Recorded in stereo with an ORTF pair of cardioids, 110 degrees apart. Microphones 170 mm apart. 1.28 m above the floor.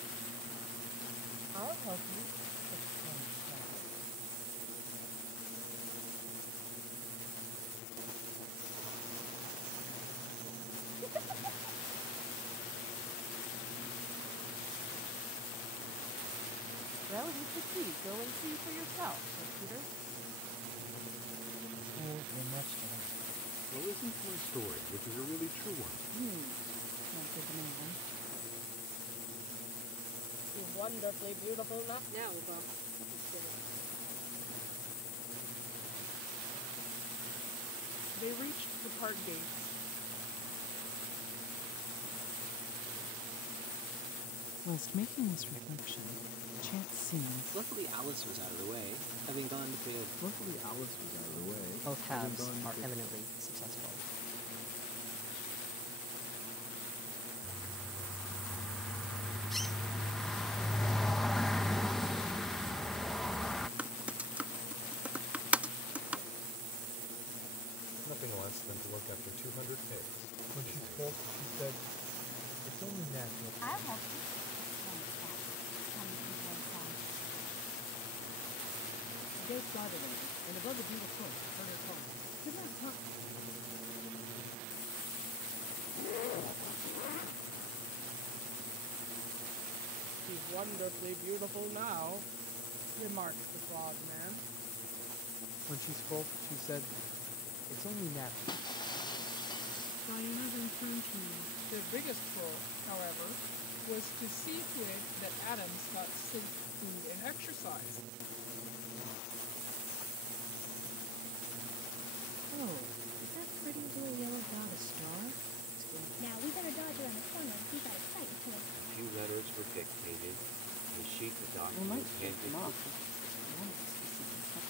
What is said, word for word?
I'll help you, exclaimed Snout. Well, you succeed. Go and see for yourself, said Peter. Oh, you're much better. Well, listen to my story, which is a really true one. Hmm, answered the man. You're wonderfully beautiful not now, Buck, he said. They reached the park gates. Whilst making this reflection, Chance seemed... Luckily Alice was out of the way, having gone to pay a... Luckily Alice was out of the way. Both halves are to... eminently successful. Nothing less than to look after two hundred pigs. When she spoke, she said, it's only natural. I'll help you. Great gardening, and above the beautiful coast, for her home. Good night, huh? She's wonderfully beautiful now, remarked the frogman. When she spoke, she said, it's only natural. Diana then turned to me. Their biggest goal, however, was to see to it that Adams got safe food and exercise. Oh, is that pretty little yellow dot a star? Now we better dodge around the corner and keep out of sight until it's... Two letters were dictated. A sheet of document handed.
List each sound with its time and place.
1.5 s a woman speaking: 25° right
11.0 s a giggle: 15° right
17.1 s a woman speaking: 15° right
21.8 s a man speaking: 30° right
23.7 s a man speaking: 10° left
26.1 s a woman speaking: 30° right
30.6 s a woman speaking: 35° left
32.1 s a woman speaking: 55° right
38.2 s a woman speaking: 35° left
44.6 s a woman speaking: 55° left
47.5 s a man speaking: 35° right
50.2 s a man speaking: 30° left
51.9 s a man speaking: straight ahead
57.4 s a bird: straight ahead
63.8 s typing on a keyboard: 10° right
68.0 s a man speaking: 40° left
70.5 s a man speaking: 5° left
73.6 s a woman speaking: 10° left
79.4 s a man speaking: 45° left
85.9 s a zipper: 60° left
90.3 s a woman speaking: 50° right
95.7 s a man speaking: 20° left
98.5 s breaking glass: 25° left
100.1 s a woman speaking: 35° left
101.7 s a woman speaking: 60° left
112.5 s a woman speaking: 55° right
116.2 s a woman speaking: 50° left
118.8 s a man speaking: 50° right
121.7 s a woman speaking: 20° left